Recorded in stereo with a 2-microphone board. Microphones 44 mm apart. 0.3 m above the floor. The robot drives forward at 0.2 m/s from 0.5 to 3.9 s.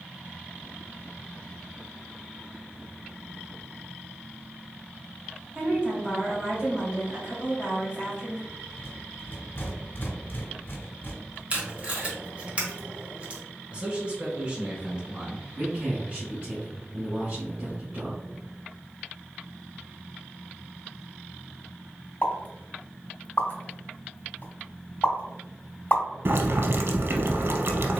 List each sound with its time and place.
5.5 s a woman speaking: 20° right (ahead or behind), 1.8 m
8.5 s a rattle: 55° left (ahead or behind), 1.1 m
11.5 s tape being pulled: 30° right (ahead or behind), 1.2 m
13.7 s a man speaking: 25° right (ahead or behind), 1.4 m
15.6 s a man speaking: 30° right (ahead or behind), 1.5 m
22.2 s a pop: 40° left (ahead or behind), 1.1 m
26.2 s boiling: 65° right (ahead or behind), 0.6 m